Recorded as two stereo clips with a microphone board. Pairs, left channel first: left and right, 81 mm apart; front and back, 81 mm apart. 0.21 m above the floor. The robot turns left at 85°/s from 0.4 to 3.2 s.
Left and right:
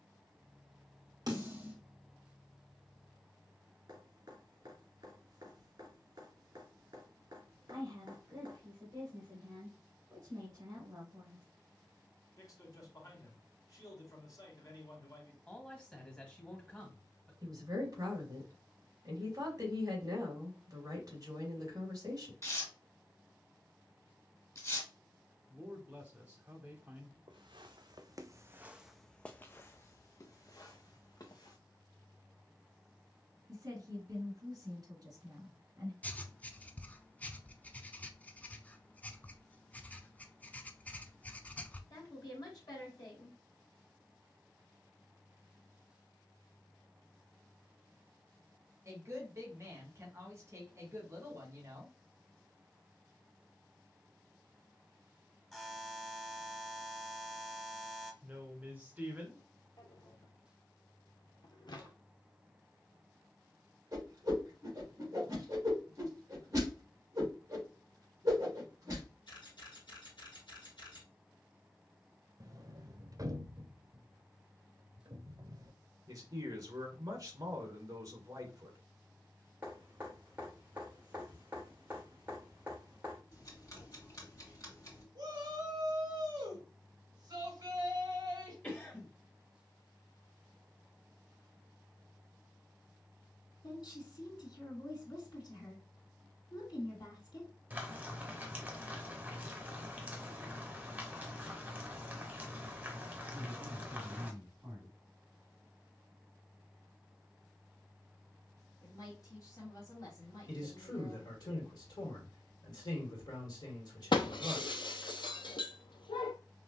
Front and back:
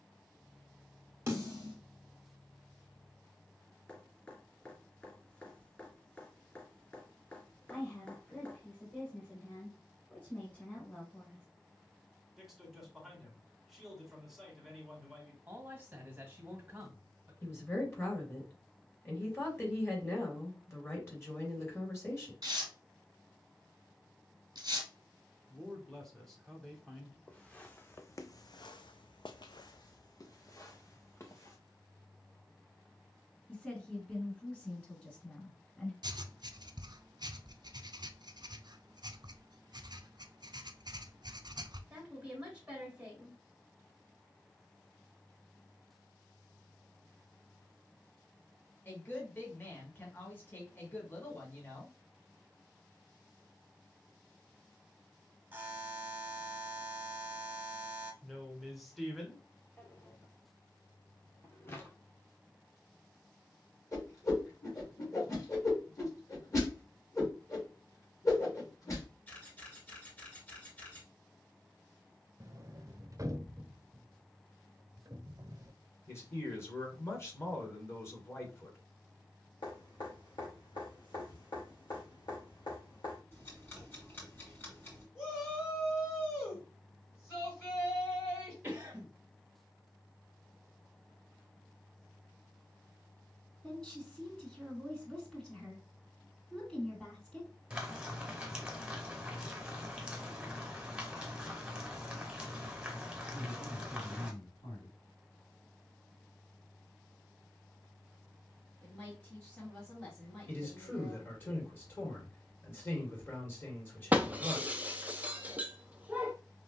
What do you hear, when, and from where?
1.3 s a snare drum: 120° right, 2 m; by 1.8 s 165° right, 2 m
3.9 s dripping: 65° right, 3 m
7.7 s a woman speaking: 65° right, 1.6 m
12.4 s a man speaking: 95° left, 2 m
15.5 s a man speaking: 155° left, 1.6 m
17.4 s a woman speaking: 55° right, 2.5 m
22.4 s tearing paper: 145° left, 1.7 m
25.5 s a man speaking: 80° right, 0.9 m
27.3 s footsteps: 75° right, 1.0 m; by 31.6 s 55° left, 1.7 m
33.5 s a woman speaking: 70° right, 2.5 m
36.0 s writing: 160° left, 0.5 m
41.9 s a woman speaking: 105° left, 1.9 m
48.9 s a woman speaking: 55° right, 1.8 m
55.5 s a buzzer: straight behind, 0.8 m
58.2 s a woman speaking: 95° right, 1.0 m
59.8 s a drawer: 60° left, 1.1 m
63.9 s a whoosh: 45° right, 2.5 m
69.3 s a camera shutter: 70° left, 2.5 m
72.4 s a sliding door: 130° right, 0.5 m
76.1 s a man speaking: 50° right, 2.0 m
79.6 s dripping: 20° right, 3 m
83.3 s ticking: 55° left, 2 m
85.2 s a shout: 50° right, 3 m
88.6 s a cough: 135° left, 1.7 m
93.6 s a woman speaking: 80° left, 2.5 m
97.7 s frying: 125° right, 1.1 m
103.3 s a man speaking: 10° right, 3 m
108.8 s a woman speaking: 75° left, 2.0 m
110.5 s a man speaking: 70° left, 2.5 m
114.1 s breaking glass: 110° left, 0.6 m